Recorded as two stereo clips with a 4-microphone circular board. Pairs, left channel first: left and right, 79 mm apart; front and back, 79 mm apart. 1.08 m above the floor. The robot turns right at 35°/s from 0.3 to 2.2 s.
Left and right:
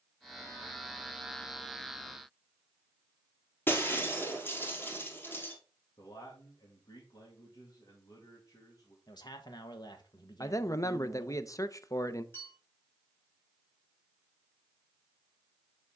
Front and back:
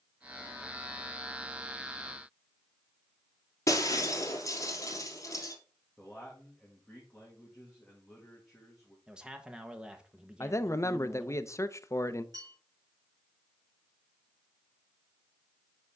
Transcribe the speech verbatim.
The Latin and Greek languages and literatures were... There was half an hour left when he began... I then remembered that we had searched for it in...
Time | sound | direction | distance
3.7 | breaking glass | 35° left | 1.7 m
6.0 | a man speaking | 85° left | 1.9 m
9.1 | a man speaking | 105° left | 1.2 m
10.4 | a man speaking | 50° left | 0.6 m
12.3 | a bell | 150° left | 4.5 m